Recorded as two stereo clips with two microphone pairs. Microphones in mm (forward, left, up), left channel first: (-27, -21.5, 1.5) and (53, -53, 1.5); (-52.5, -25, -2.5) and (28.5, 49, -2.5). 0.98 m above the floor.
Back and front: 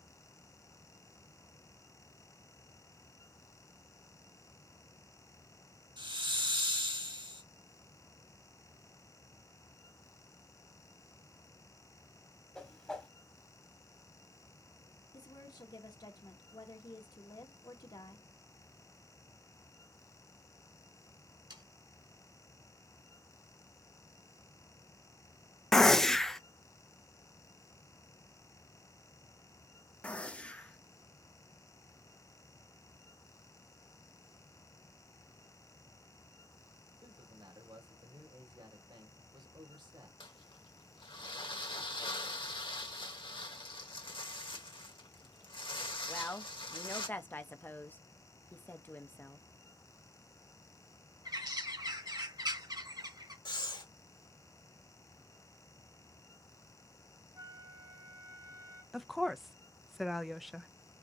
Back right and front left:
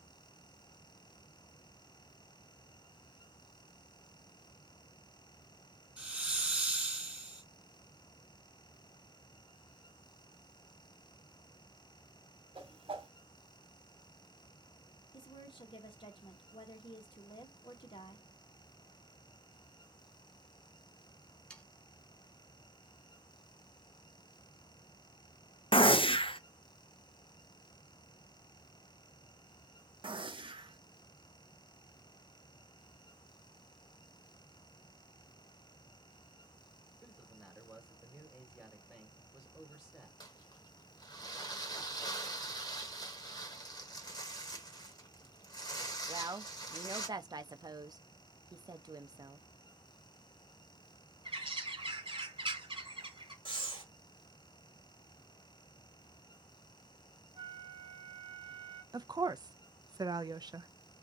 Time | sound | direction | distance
6.0 | a hiss | 35° right | 3 m
12.6 | a whoosh | 75° left | 1.2 m
15.1 | a woman speaking | 175° right | 1.7 m
21.5 | sawing | 55° right | 1.5 m
25.7 | a gunshot | 115° right | 0.5 m
30.0 | a gunshot | 80° left | 0.8 m
37.0 | a man speaking | 40° right | 2.5 m
40.2 | crumpling | 170° left | 1.5 m
46.1 | a woman speaking | 90° left | 0.7 m
51.2 | a bird | 10° left | 2 m
53.5 | breathing | straight behind | 2 m
57.4 | a flute | 15° left | 0.9 m
58.9 | a woman speaking | 65° left | 0.5 m